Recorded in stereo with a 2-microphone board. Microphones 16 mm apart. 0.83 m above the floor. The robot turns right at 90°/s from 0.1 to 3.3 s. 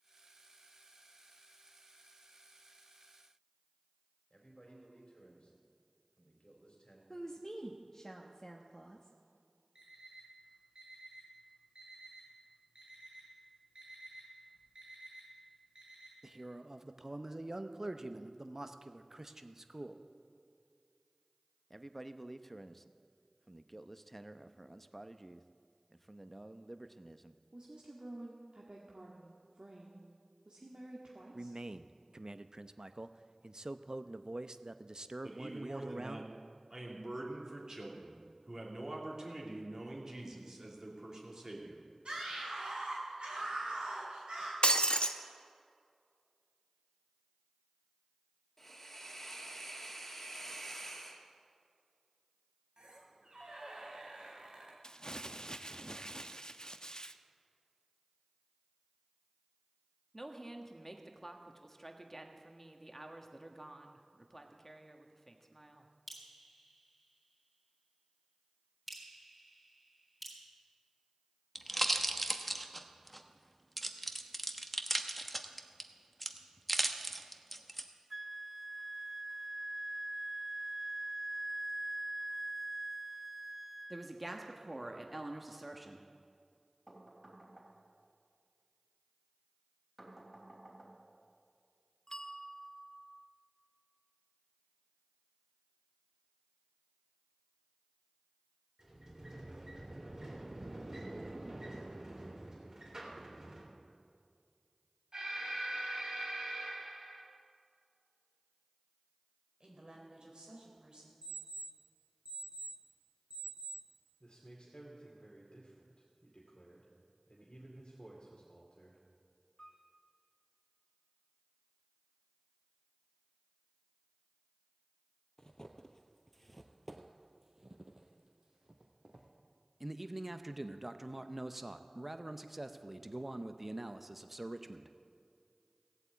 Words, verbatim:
Everybody will be turns from the guiltless ten. Who's me? Shouted Santa Claus. The hero of the poem is a young clergyman of the muscular Christian school. Everybody believed Turin's, from the guiltless tenor of her unspotted youth, and from the known libertinism. Was Mister Berwin, I beg pardon, Vrain, was he married twice? Remain, commanded Prince Michael, in so potent a voice that the disturbed but one wheeled around. That, I am burdened for children who have no opportunity of knowing Jesus as their personal Savior. No hand can make the clock which will strike again for me the hours that are gone, replied the carrier with a faint smile. There was a gasp of horror at Eleanor's assertion. In the language of such a person. This makes everything very different, he declared, and even his voice was altered. In the evening after dinner, Doctor Martineau sought, rather unsuccessfully, to go on with the analysis of Sir Richmond.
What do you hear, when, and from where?
4.3 s a man speaking: 65° left (ahead or behind), 3.5 m
7.1 s a woman speaking: 25° left (ahead or behind), 0.9 m
9.8 s an alarm clock: 70° right (ahead or behind), 6.5 m
16.2 s a man speaking: 30° right (ahead or behind), 0.7 m
21.7 s a man speaking: 10° left (ahead or behind), 0.6 m
27.5 s a woman speaking: 70° right (ahead or behind), 1.6 m
31.3 s a man speaking: 50° right (ahead or behind), 0.5 m
35.2 s a man speaking: 35° right (ahead or behind), 2.5 m
42.0 s a scream: 75° right (ahead or behind), 6 m
44.6 s breaking glass: 80° left, 0.8 m
48.6 s a hiss: 15° left (ahead or behind), 2 m
52.8 s a squeak: 55° right (ahead or behind), 3.5 m
54.8 s crumpling: 50° left (ahead or behind), 0.5 m
60.1 s a woman speaking: 15° left (ahead or behind), 1.3 m
66.1 s dripping: 5° right (ahead or behind), 3.5 m
71.5 s a pop: centre (ahead or behind), 0.8 m
78.1 s a flute: centre (ahead or behind), 0.7 m
83.9 s a woman speaking: 10° right (ahead or behind), 1.0 m
86.9 s knocking: 10° right (ahead or behind), 3 m
92.1 s a bell: 35° left (ahead or behind), 0.6 m
98.8 s a sliding door: 35° right (ahead or behind), 3.5 m
105.1 s an alarm: 45° right (ahead or behind), 3.5 m
109.6 s a woman speaking: 60° right (ahead or behind), 4 m
111.2 s an alarm clock: 75° right (ahead or behind), 5.5 m
114.2 s a man speaking: 70° left (ahead or behind), 2 m
119.6 s a piano: 60° left (ahead or behind), 4 m
125.4 s footsteps: 40° left (ahead or behind), 1.4 m; by 129.3 s 55° right (ahead or behind), 2.5 m
129.8 s a man speaking: 15° right (ahead or behind), 0.6 m